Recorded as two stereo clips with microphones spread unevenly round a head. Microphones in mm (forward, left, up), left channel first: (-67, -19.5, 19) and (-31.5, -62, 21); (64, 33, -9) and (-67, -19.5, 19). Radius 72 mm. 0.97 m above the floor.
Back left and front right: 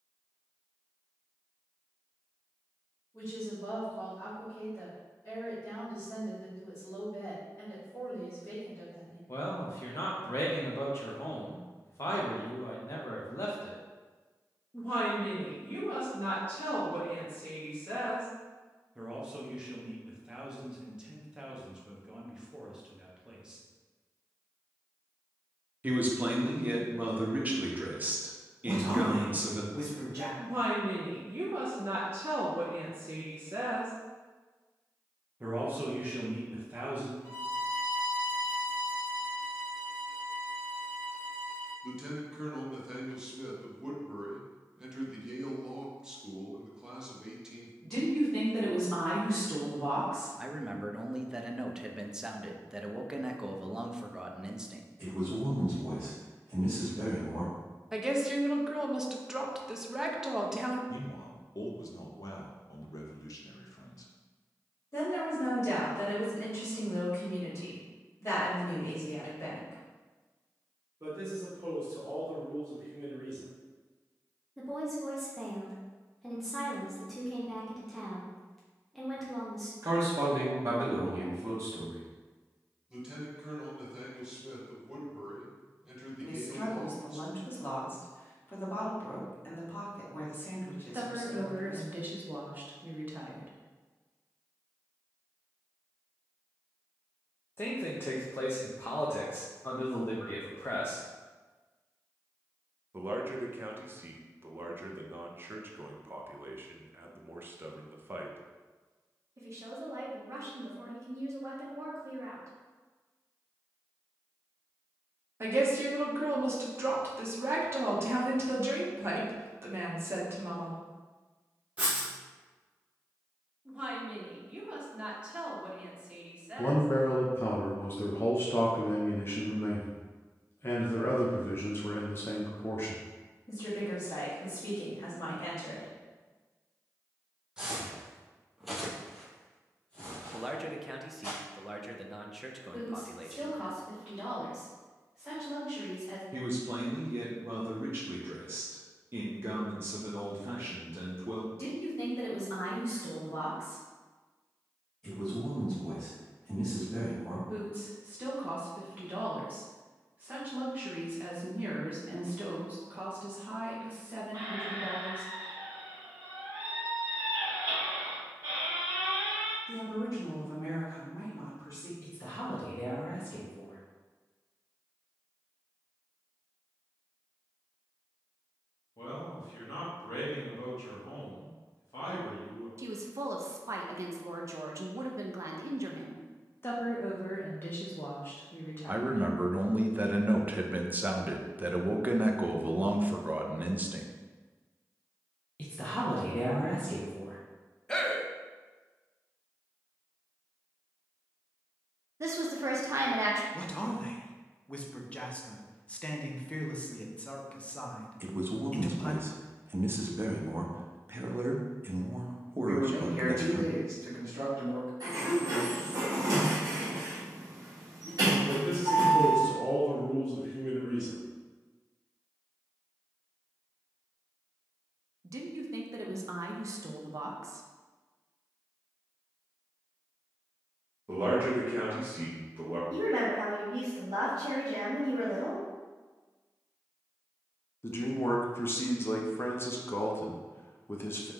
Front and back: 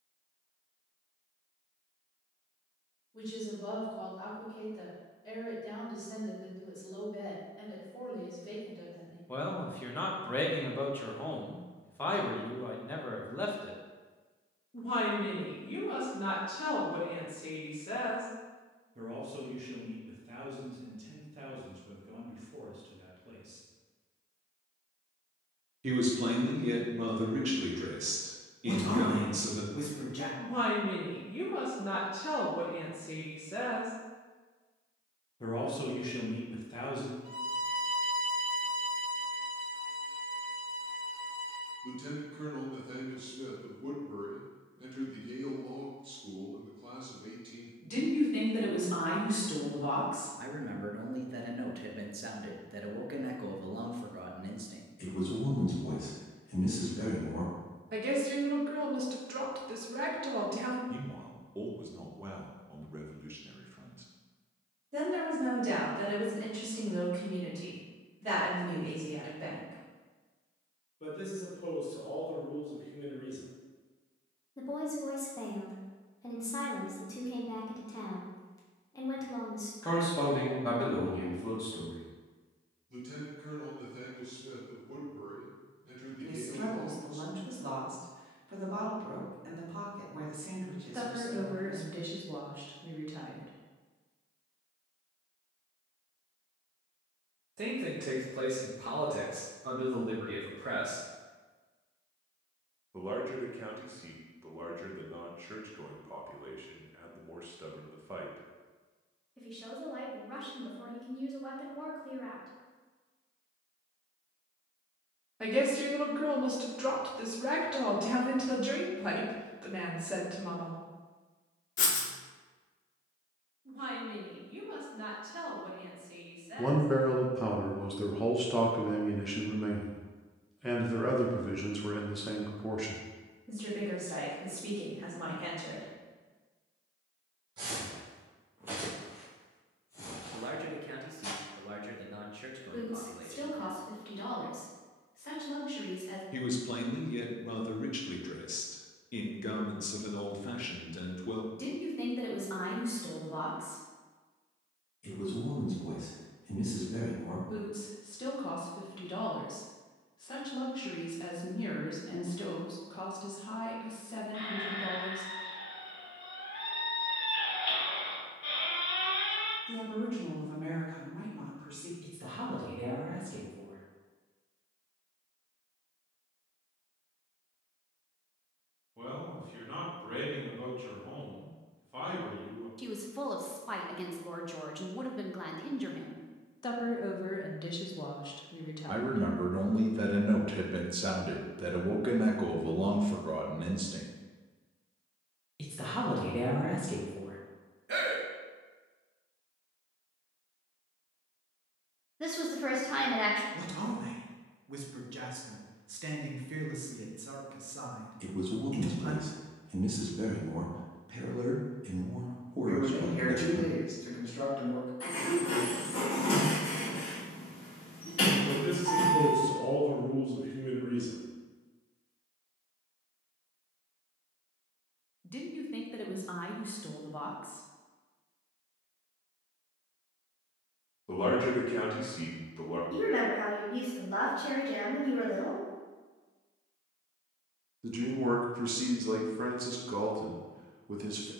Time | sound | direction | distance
3.1 | a woman speaking | 80° left | 1.8 m
9.3 | a man speaking | 90° left | 0.6 m
14.7 | a woman speaking | 65° left | 1.4 m
18.9 | a man speaking | 120° right | 1.0 m
25.8 | a man speaking | 110° right | 1.0 m
28.6 | a man speaking | 5° right | 1.7 m
30.4 | a woman speaking | 25° right | 0.5 m
35.4 | a man speaking | straight ahead | 0.8 m
37.2 | a violin | 130° left | 1.5 m
41.8 | a man speaking | 120° right | 0.9 m
47.8 | a woman speaking | 45° left | 1.6 m
50.4 | a man speaking | 130° right | 0.6 m
55.0 | a man speaking | 20° left | 1.5 m
57.9 | a woman speaking | 130° right | 0.8 m
60.9 | a man speaking | 125° left | 0.6 m
64.9 | a woman speaking | 160° left | 1.9 m
71.0 | a man speaking | 5° right | 1.5 m
74.6 | a woman speaking | 45° left | 0.6 m
79.8 | a man speaking | 30° right | 1.0 m
82.9 | a man speaking | 140° right | 1.9 m
86.2 | a woman speaking | straight behind | 1.4 m
90.9 | a woman speaking | 70° right | 0.8 m
97.6 | a man speaking | 170° left | 0.6 m
102.9 | a man speaking | 75° right | 0.6 m
109.4 | a woman speaking | 55° right | 0.9 m
115.4 | a woman speaking | 65° right | 0.9 m
121.8 | writing | 15° left | 0.6 m
123.7 | a woman speaking | 125° right | 1.1 m
126.6 | a man speaking | 100° left | 0.5 m
133.5 | a woman speaking | 130° left | 1.5 m
137.6 | footsteps | 125° right | 1.5 m
140.3 | a man speaking | 140° right | 0.5 m
142.7 | a woman speaking | 30° left | 1.5 m
146.3 | a man speaking | 5° left | 0.6 m
151.5 | a woman speaking | 90° left | 1.1 m
155.0 | a man speaking | 50° left | 1.9 m
157.5 | a woman speaking | straight ahead | 0.9 m
164.3 | a squeak | straight ahead | 1.3 m
169.7 | a woman speaking | 125° left | 1.4 m
172.0 | a woman speaking | 160° left | 1.0 m
179.0 | a man speaking | 125° left | 1.3 m
182.8 | a woman speaking | 60° right | 0.6 m
186.6 | a woman speaking | 75° left | 0.5 m
188.9 | a man speaking | 100° right | 0.5 m
195.6 | a woman speaking | 90° left | 0.6 m
197.9 | a man speaking | 155° right | 0.8 m
202.2 | a woman speaking | 65° right | 0.8 m
203.5 | a man speaking | 160° right | 0.7 m
208.2 | a man speaking | 100° right | 0.7 m
212.6 | a man speaking | 10° right | 1.3 m
215.0 | a sliding door | 25° right | 1.2 m
218.4 | a man speaking | 35° left | 1.6 m
225.2 | a woman speaking | 45° right | 0.5 m
231.1 | a man speaking | straight ahead | 1.0 m
232.9 | a woman speaking | 20° right | 0.9 m
237.8 | a man speaking | 175° left | 0.6 m